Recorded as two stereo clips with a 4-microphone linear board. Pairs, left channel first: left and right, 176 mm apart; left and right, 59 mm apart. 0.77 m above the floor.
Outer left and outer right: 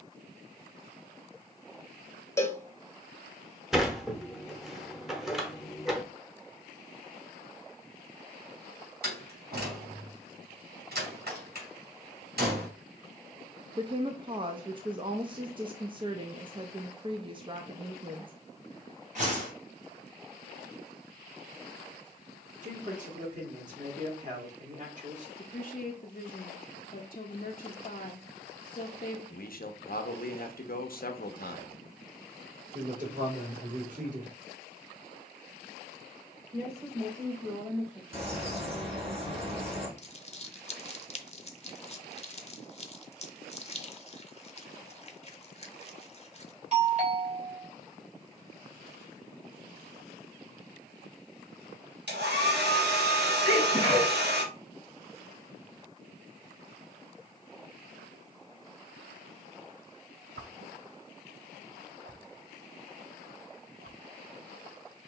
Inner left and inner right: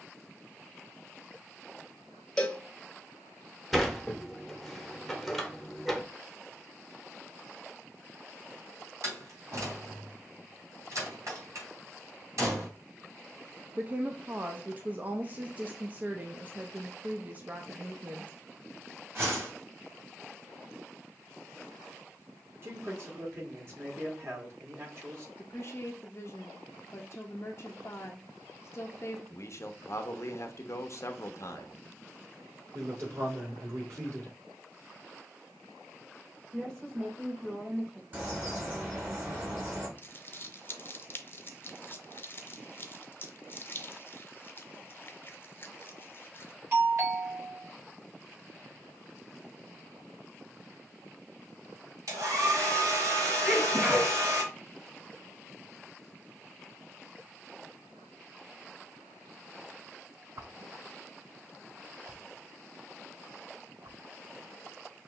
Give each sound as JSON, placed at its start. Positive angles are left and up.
{"t": 2.4, "sound": "a cowbell", "side_deg": 15, "distance_m": 0.7}
{"t": 3.7, "sound": "a sliding door", "side_deg": 0, "distance_m": 0.9}
{"t": 9.0, "sound": "a door slam", "side_deg": -60, "distance_m": 3.0}
{"t": 13.8, "sound": "a woman speaking", "side_deg": -30, "distance_m": 0.6}
{"t": 19.1, "sound": "a whoosh", "side_deg": -45, "distance_m": 2.5}
{"t": 22.6, "sound": "a man speaking", "side_deg": -45, "distance_m": 2.0}
{"t": 25.4, "sound": "a woman speaking", "side_deg": 45, "distance_m": 0.7}
{"t": 29.3, "sound": "a man speaking", "side_deg": 55, "distance_m": 0.9}
{"t": 32.7, "sound": "a man speaking", "side_deg": -50, "distance_m": 3.0}
{"t": 36.5, "sound": "a woman speaking", "side_deg": -35, "distance_m": 3.5}
{"t": 38.1, "sound": "a bird", "side_deg": -35, "distance_m": 2.5}
{"t": 40.0, "sound": "crumpling", "side_deg": 35, "distance_m": 0.7}
{"t": 46.7, "sound": "a doorbell", "side_deg": -40, "distance_m": 3.5}
{"t": 52.1, "sound": "a hair dryer", "side_deg": -75, "distance_m": 1.9}
{"t": 53.4, "sound": "a sneeze", "side_deg": -30, "distance_m": 3.5}
{"t": 60.4, "sound": "a whoosh", "side_deg": -80, "distance_m": 0.6}